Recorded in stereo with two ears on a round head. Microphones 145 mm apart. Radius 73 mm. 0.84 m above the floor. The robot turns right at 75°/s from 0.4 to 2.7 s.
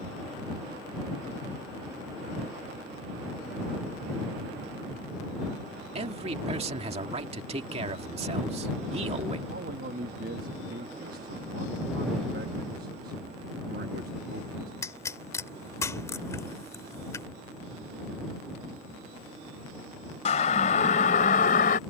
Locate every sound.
6.0 s a man speaking: 40° right (ahead or behind)
9.5 s a man speaking: 65° right (ahead or behind)
14.8 s a pop: 20° left (ahead or behind)
20.2 s a siren: 40° left (ahead or behind); by 21.8 s 55° left (ahead or behind)